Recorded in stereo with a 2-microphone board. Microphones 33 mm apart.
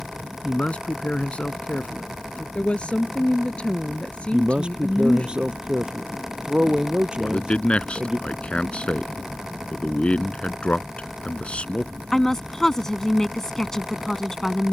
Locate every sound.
0.4 s a man speaking: 40° left (ahead or behind)
2.5 s a woman speaking: 35° left (ahead or behind)
4.3 s a man speaking: 30° right (ahead or behind)
7.2 s a man speaking: 35° left (ahead or behind)
12.1 s a woman speaking: 15° left (ahead or behind)